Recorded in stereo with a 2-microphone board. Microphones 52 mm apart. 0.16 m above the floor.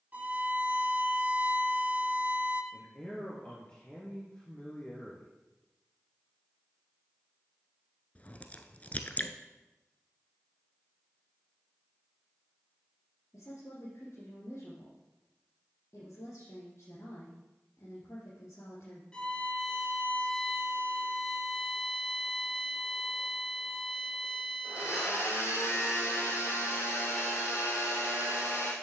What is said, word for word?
An air of uncanny familiarity. If Sensible and the creatures were miserable, it was less strange that I, an imperfect and solitary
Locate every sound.
0.1 s a violin: 30° right (ahead or behind), 1.1 m
2.7 s a man speaking: 20° left (ahead or behind), 2 m
8.2 s a crack: 30° left (ahead or behind), 0.9 m
13.3 s a woman speaking: 65° left (ahead or behind), 3.5 m
19.1 s a violin: 15° left (ahead or behind), 1.7 m
24.6 s a blender: 60° left (ahead or behind), 3 m